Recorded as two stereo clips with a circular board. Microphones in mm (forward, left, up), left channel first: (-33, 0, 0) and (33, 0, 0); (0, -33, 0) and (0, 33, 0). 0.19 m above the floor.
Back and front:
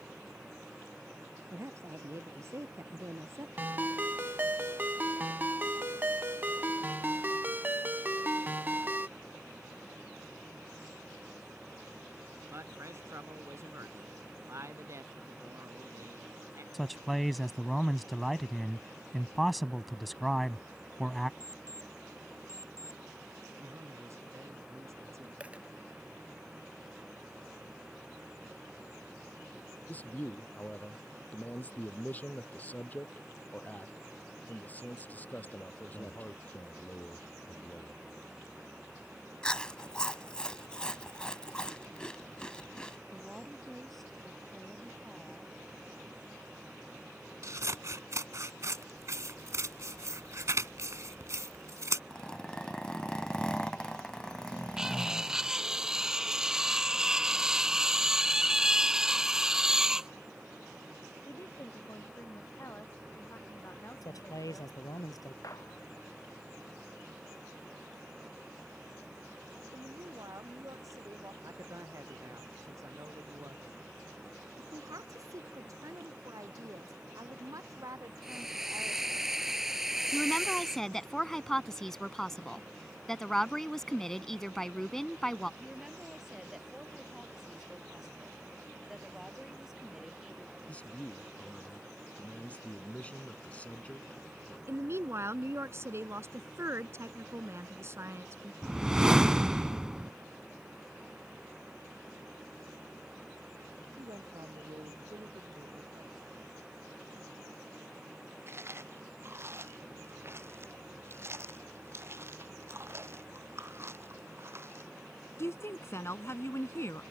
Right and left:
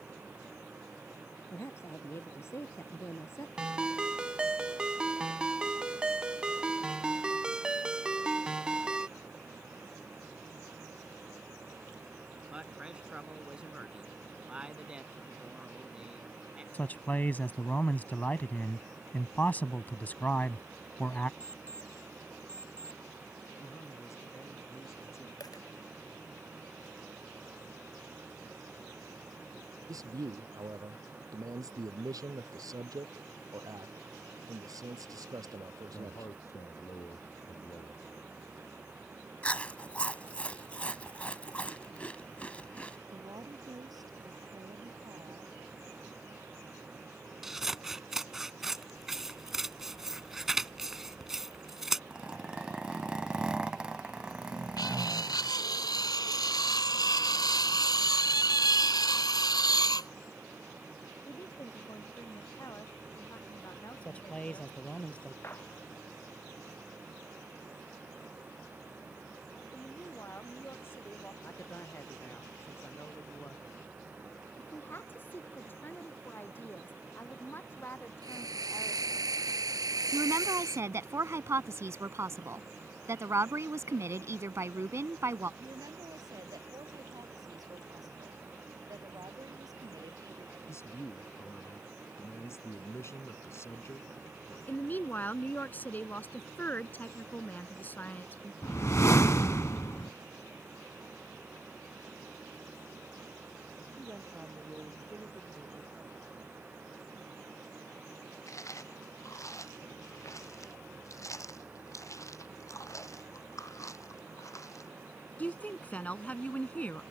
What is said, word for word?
Perhaps I'll be able to save Captain Bear myself. Such plays as the Romans delighted in, impossible to describe, were act. This view, however, demands the admission of the subject or act in the sense discussed in our first lecture. Such plays as the Romans did. In the meanwhile, New York City will... I could not have you now, since I know that you are. If we had to seek fraternity for ideas, I would much rather turn to Aristotle. You remember I said that four hypotheses were possible. That the robbery was committed either by Reuben, by Walt... You remember I said that four hypotheses were possible. That the robbery was committed either by... This view, demands the admission of the subject. In the meanwhile, New York City lost a third technical man to the science. Do you think, then, I'll have you in here?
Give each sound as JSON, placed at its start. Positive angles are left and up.
{"t": 1.5, "sound": "a woman speaking", "azimuth_deg": -45}
{"t": 3.6, "sound": "a ringtone", "azimuth_deg": 25}
{"t": 12.5, "sound": "a man speaking", "azimuth_deg": 20}
{"t": 16.7, "sound": "a man speaking", "azimuth_deg": -90}
{"t": 21.4, "sound": "an alarm clock", "azimuth_deg": -20}
{"t": 23.6, "sound": "a man speaking", "azimuth_deg": -45}
{"t": 25.4, "sound": "a dropped coin", "azimuth_deg": -70}
{"t": 29.9, "sound": "a man speaking", "azimuth_deg": 115}
{"t": 35.9, "sound": "a man speaking", "azimuth_deg": -120}
{"t": 39.4, "sound": "chewing", "azimuth_deg": -125}
{"t": 43.1, "sound": "a woman speaking", "azimuth_deg": 95}
{"t": 47.4, "sound": "scissors", "azimuth_deg": 10}
{"t": 52.1, "sound": "a zipper", "azimuth_deg": 135}
{"t": 54.8, "sound": "cutlery clinking", "azimuth_deg": -80}
{"t": 61.2, "sound": "a woman speaking", "azimuth_deg": -130}
{"t": 64.0, "sound": "a man speaking", "azimuth_deg": -160}
{"t": 65.4, "sound": "a gunshot", "azimuth_deg": -145}
{"t": 69.7, "sound": "a woman speaking", "azimuth_deg": -35}
{"t": 71.4, "sound": "a man speaking", "azimuth_deg": -35}
{"t": 74.6, "sound": "a woman speaking", "azimuth_deg": -30}
{"t": 78.2, "sound": "a hiss", "azimuth_deg": 85}
{"t": 80.1, "sound": "a woman speaking", "azimuth_deg": 100}
{"t": 85.6, "sound": "a woman speaking", "azimuth_deg": 80}
{"t": 90.7, "sound": "a man speaking", "azimuth_deg": -115}
{"t": 94.7, "sound": "a woman speaking", "azimuth_deg": -35}
{"t": 98.6, "sound": "a whoosh", "azimuth_deg": -75}
{"t": 104.0, "sound": "a woman speaking", "azimuth_deg": 15}
{"t": 108.5, "sound": "chewing", "azimuth_deg": -50}
{"t": 115.4, "sound": "a woman speaking", "azimuth_deg": -150}